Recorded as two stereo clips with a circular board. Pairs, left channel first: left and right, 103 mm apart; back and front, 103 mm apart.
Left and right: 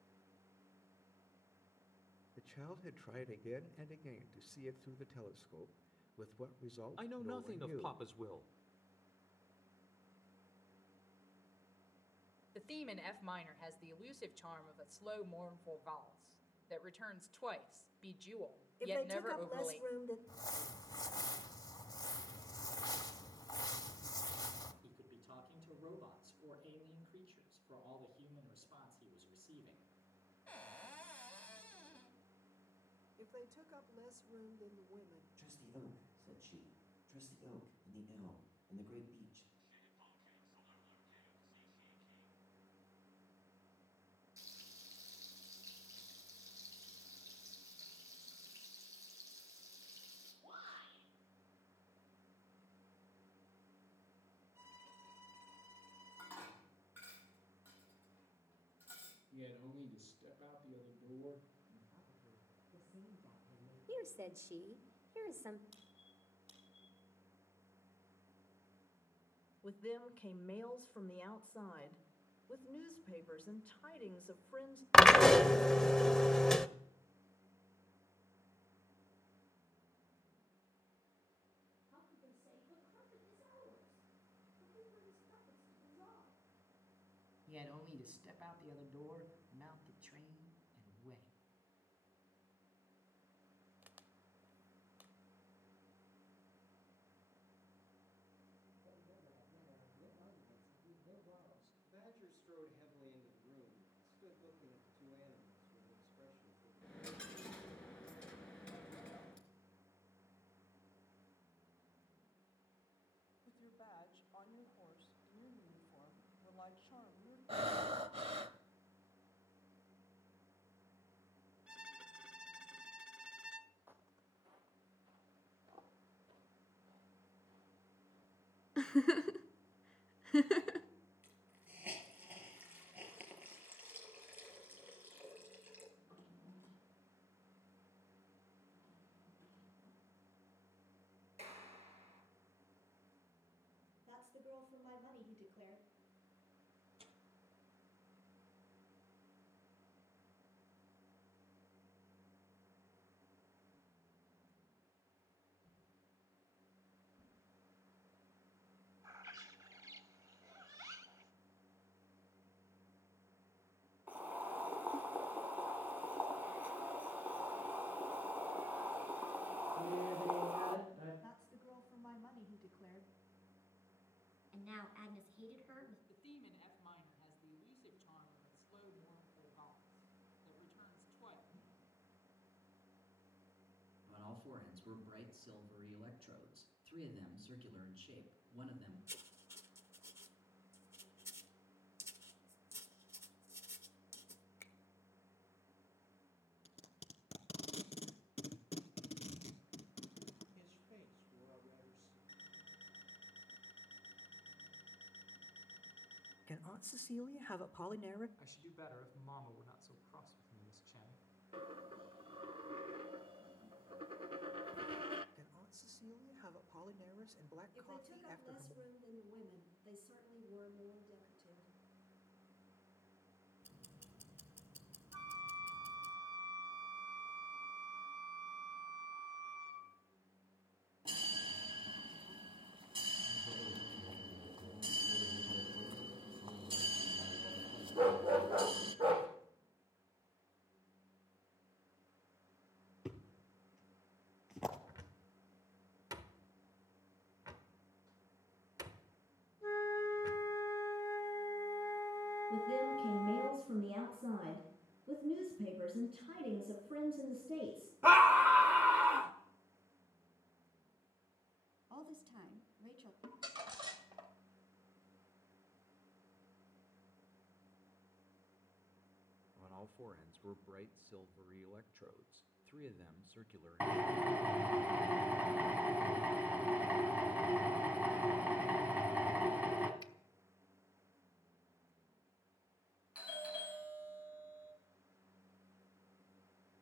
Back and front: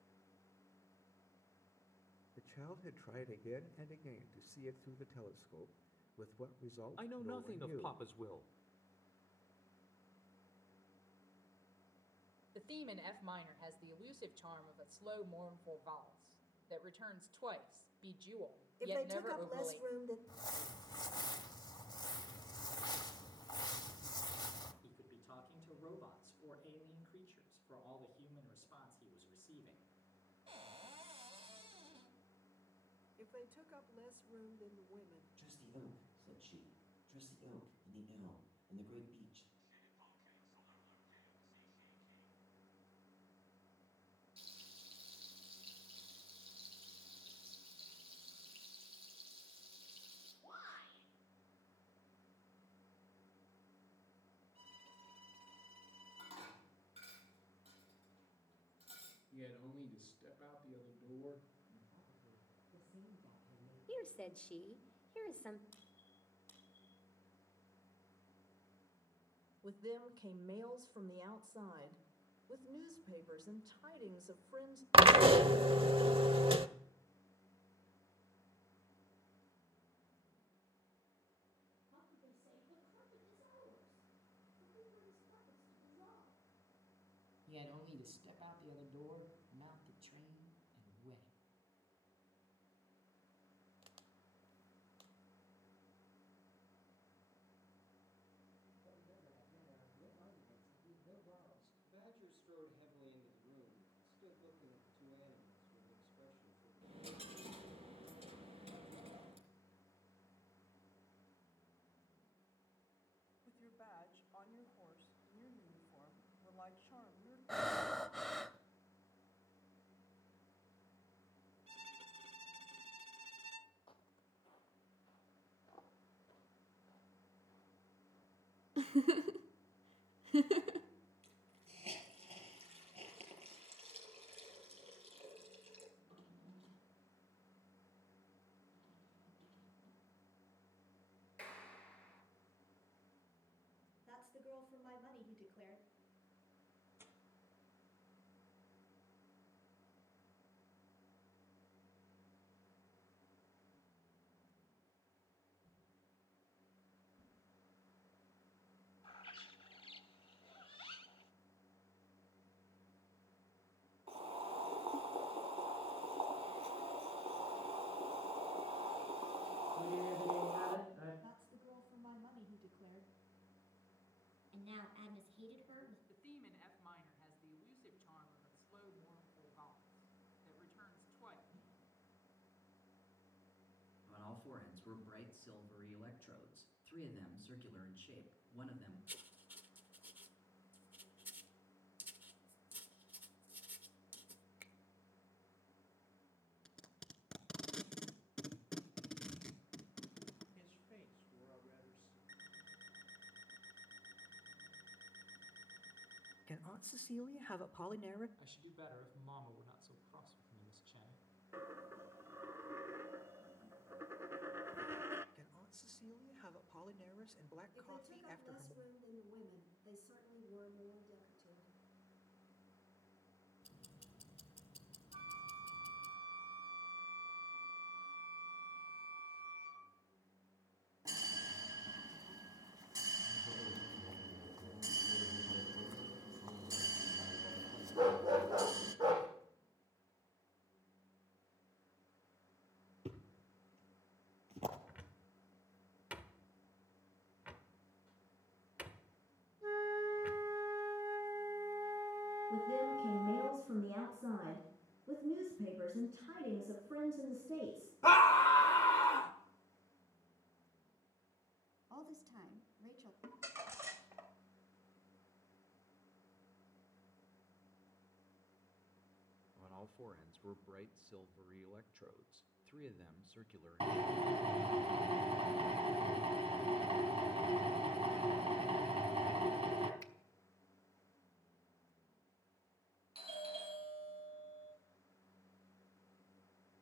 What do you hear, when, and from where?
2.4 s a man speaking: 175° left, 0.9 m
7.0 s a man speaking: 160° right, 0.9 m
12.6 s a woman speaking: straight ahead, 1.1 m
18.8 s a woman speaking: 35° left, 1.5 m
20.3 s crumpling: 135° left, 1.8 m
24.8 s a man speaking: 115° right, 5 m
30.5 s a cupboard door: 15° left, 1.7 m
33.2 s a woman speaking: 65° right, 1.3 m
35.4 s a man speaking: 25° right, 8 m
39.6 s whispering: 50° right, 3 m
44.4 s frying: 30° right, 5.5 m
50.4 s a shout: 115° right, 7 m
54.5 s a violin: 25° right, 5.5 m
56.2 s dishes clattering: 15° right, 8.5 m
59.3 s a man speaking: 100° right, 7 m
61.9 s a woman speaking: 25° right, 4 m
63.9 s a woman speaking: 115° right, 1.2 m
65.7 s a squeak: 115° right, 5 m
69.6 s a woman speaking: 20° left, 1.5 m
74.9 s a drill: 5° left, 0.9 m
81.9 s a woman speaking: 20° right, 6.5 m
87.5 s a man speaking: 10° right, 3 m
93.8 s a crack: 20° right, 0.8 m
98.8 s a man speaking: 90° right, 10 m
101.8 s a man speaking: 35° right, 7.5 m
106.8 s a dropped coin: 10° left, 3.5 m
113.5 s a woman speaking: 115° left, 2 m
117.5 s breathing: 90° right, 0.9 m
121.7 s a violin: 10° right, 0.9 m
123.9 s footsteps: 160° right, 0.8 m; by 128.3 s 125° right, 7 m
128.8 s a giggle: 10° left, 0.9 m
131.2 s a hiss: 15° right, 5 m
136.0 s a drawer: 25° right, 7 m
141.4 s a clap: 100° right, 5 m
144.1 s a woman speaking: 90° right, 9 m
147.0 s tearing paper: 65° right, 2 m
153.7 s a whoosh: 10° right, 9.5 m
159.0 s a bird: 145° right, 0.6 m
164.1 s boiling: 15° right, 2 m
169.8 s a woman speaking: 70° right, 4.5 m
171.2 s a woman speaking: 10° left, 3 m
174.5 s a woman speaking: 10° right, 4.5 m
176.1 s a woman speaking: 110° left, 3 m
181.5 s a whoosh: 20° right, 7 m
184.1 s a man speaking: 110° right, 6 m
189.1 s writing: 55° right, 0.9 m
194.6 s a finger snap: 55° left, 0.9 m
196.7 s tape being pulled: 95° left, 1.1 m
200.6 s a man speaking: 100° right, 6 m
202.3 s an alarm clock: 65° left, 1.8 m
206.5 s a man speaking: 130° left, 0.9 m
208.4 s a man speaking: 30° left, 3 m
211.5 s a dropped coin: 60° right, 0.6 m
215.3 s a man speaking: 100° right, 1.0 m
217.7 s a woman speaking: 50° right, 5.5 m
223.6 s ticking: 155° right, 2 m
225.1 s a flute: 35° right, 9 m
231.1 s a bell: 55° right, 1.6 m
237.9 s a dog barking: 50° right, 5.5 m
243.1 s a thud: 5° right, 2.5 m
244.9 s a cupboard door: 70° right, 1.0 m
249.6 s a flute: 40° left, 1.7 m
252.5 s a woman speaking: 60° right, 4.5 m
258.0 s a scream: 145° right, 1.1 m
261.9 s a woman speaking: 50° right, 2.5 m
263.2 s crumpling: 55° right, 2 m
269.6 s a man speaking: 55° right, 0.8 m
273.8 s a drill: 15° right, 2.5 m
280.0 s a finger snap: 120° left, 2 m
283.1 s a doorbell: 10° right, 5.5 m